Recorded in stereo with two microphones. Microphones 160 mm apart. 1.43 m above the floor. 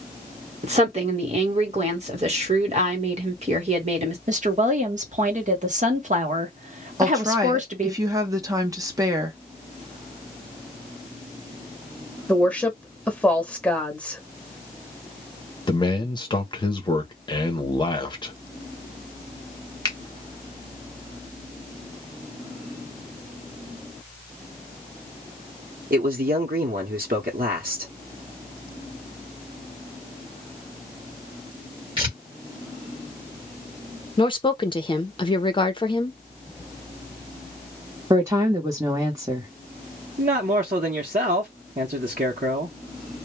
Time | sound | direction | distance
0.6 | a woman speaking | 40° right (ahead or behind) | 1.2 m
4.3 | a woman speaking | 50° right (ahead or behind) | 0.9 m
7.0 | a woman speaking | 20° right (ahead or behind) | 0.7 m
12.3 | a woman speaking | 5° left (ahead or behind) | 0.6 m
15.7 | a man speaking | 30° left (ahead or behind) | 0.7 m
19.9 | a finger snap | 25° left (ahead or behind) | 1.1 m
25.9 | a man speaking | 65° right (ahead or behind) | 0.8 m
32.0 | tearing paper | 35° right (ahead or behind) | 1.5 m
34.2 | a woman speaking | 30° left (ahead or behind) | 0.6 m
38.1 | a woman speaking | 20° right (ahead or behind) | 0.8 m
40.2 | a man speaking | 55° right (ahead or behind) | 0.7 m